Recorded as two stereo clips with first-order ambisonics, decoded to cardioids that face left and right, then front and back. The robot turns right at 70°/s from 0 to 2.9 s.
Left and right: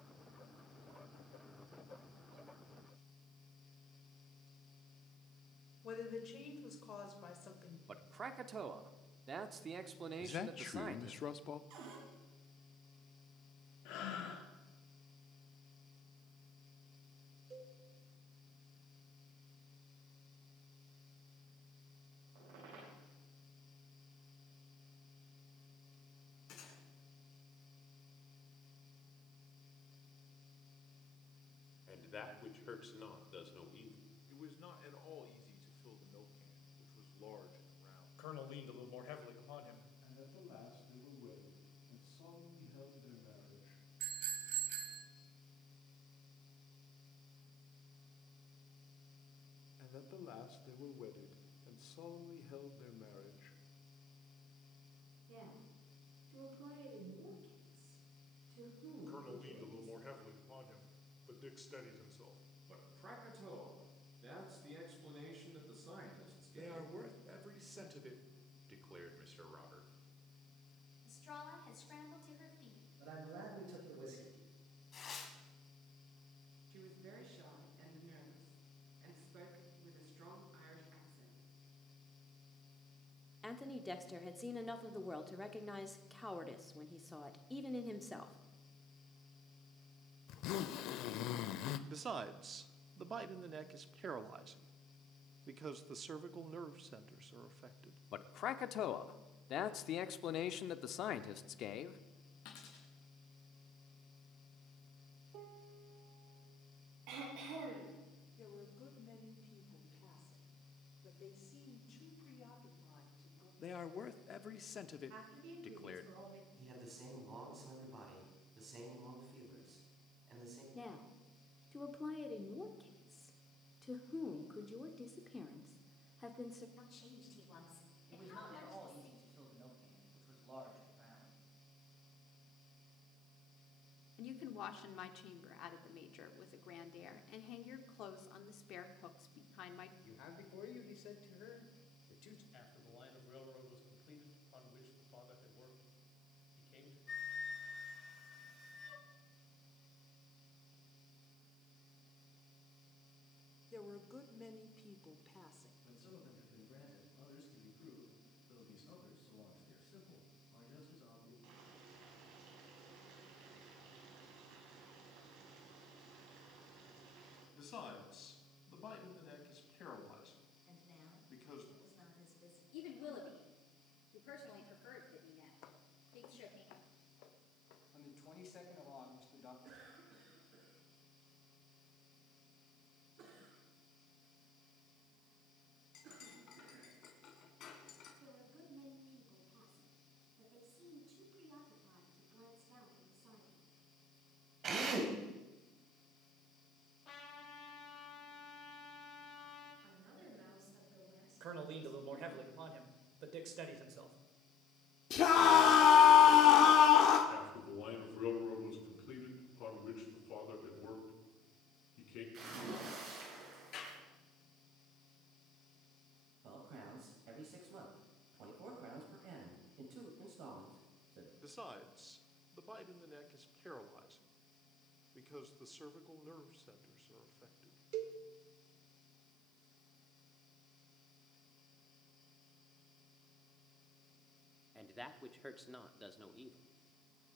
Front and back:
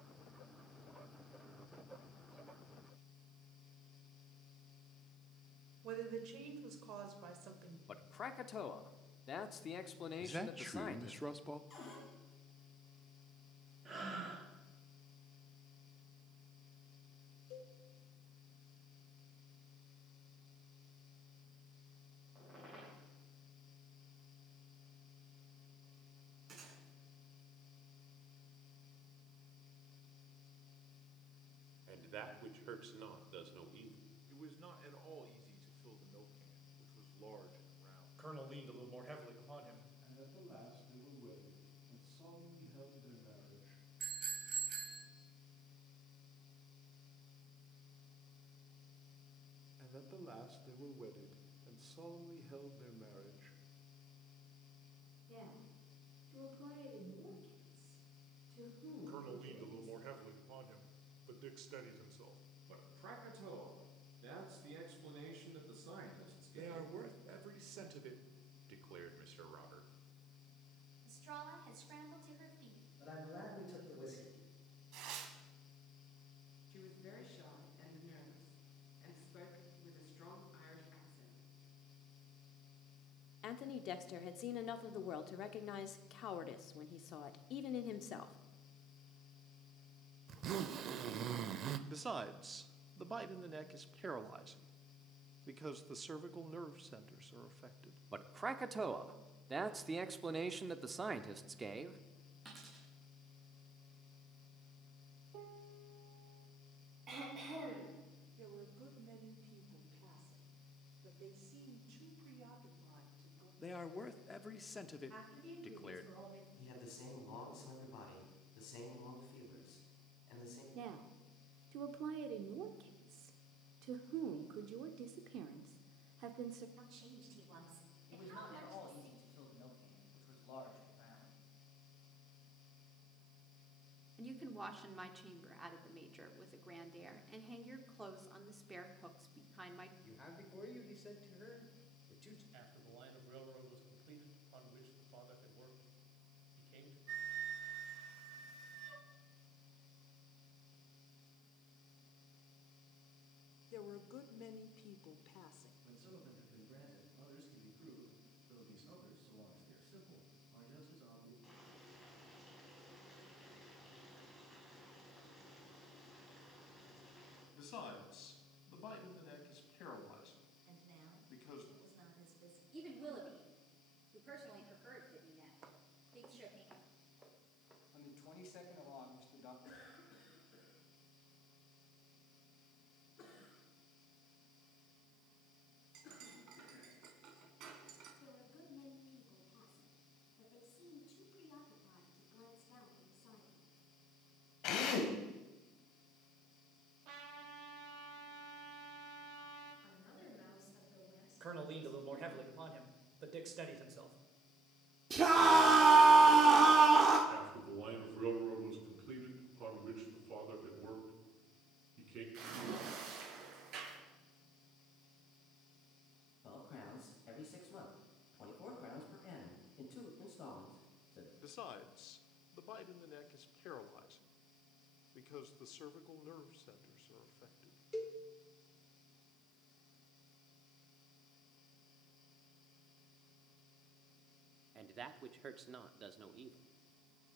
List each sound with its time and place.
5.8 s a woman speaking: 145° left, 2 m
7.9 s a man speaking: 40° right, 0.9 m
10.2 s a man speaking: 90° left, 0.7 m
11.7 s a cupboard door: 65° right, 4 m
13.8 s breathing: 115° left, 2 m
17.5 s a cowbell: 25° right, 4 m
22.4 s a squeak: 90° right, 9.5 m
26.5 s a gunshot: 120° left, 6.5 m
31.9 s a man speaking: 150° left, 2 m
34.3 s a man speaking: 125° left, 1.2 m
38.2 s a man speaking: 100° left, 2 m
40.0 s a man speaking: 90° left, 4 m
44.0 s a bicycle bell: 115° right, 2 m
49.8 s a man speaking: 110° left, 1.5 m
55.3 s a woman speaking: 115° right, 7.5 m
59.1 s a man speaking: 170° left, 1.8 m
62.7 s a man speaking: 155° right, 6 m
66.5 s a man speaking: 165° right, 1.8 m
71.0 s a woman speaking: 150° left, 4.5 m
73.0 s a man speaking: 70° right, 10 m
74.9 s tearing paper: 155° left, 3 m
76.7 s a woman speaking: 50° right, 6 m
83.4 s a woman speaking: 5° left, 1.0 m
90.3 s a zipper: 125° left, 0.8 m
91.9 s a man speaking: 120° right, 0.7 m
98.1 s a man speaking: 110° left, 0.8 m
102.5 s a dropped coin: 110° left, 5 m
105.3 s a piano: 135° right, 2.5 m
107.1 s throat clearing: 115° right, 8.5 m
108.4 s a woman speaking: 145° left, 9.5 m
113.6 s a man speaking: 60° left, 0.9 m
115.1 s a woman speaking: 115° right, 5 m
116.6 s a man speaking: 25° right, 4.5 m
120.8 s a woman speaking: 165° left, 1.1 m
126.8 s a woman speaking: 150° left, 10 m
128.1 s a man speaking: 20° right, 3 m
134.2 s a woman speaking: 100° left, 1.4 m
140.0 s a man speaking: 80° left, 2.5 m
142.5 s a man speaking: 145° left, 2.5 m
147.1 s a flute: 150° left, 2 m
153.7 s a woman speaking: 10° left, 1.1 m
155.8 s a man speaking: 135° left, 7.5 m
161.4 s boiling: 85° right, 4 m
167.6 s a man speaking: 35° left, 3 m
170.7 s a woman speaking: 170° left, 5.5 m
172.7 s a woman speaking: 105° left, 7.5 m
175.6 s footsteps: 120° left, 1.6 m; by 177.8 s 95° left, 3.5 m
177.9 s a man speaking: 30° left, 3 m
179.6 s a cough: 50° right, 5 m
185.9 s cutlery clinking: 140° left, 3.5 m
188.2 s a woman speaking: 35° right, 5.5 m
194.6 s a drill: 35° right, 2.5 m
197.1 s a trumpet: 155° left, 6 m
199.8 s a woman speaking: 40° right, 6.5 m
201.4 s a man speaking: 125° right, 2.5 m
205.1 s a scream: 120° left, 1.1 m
207.3 s a man speaking: 130° left, 6.5 m
212.3 s a splash: 140° right, 5.5 m
213.7 s a clap: 135° left, 6.5 m
216.4 s a man speaking: 55° right, 2.5 m
221.4 s a man speaking: 5° right, 1.0 m
227.9 s a cowbell: 85° right, 1.7 m
234.8 s a man speaking: straight behind, 0.8 m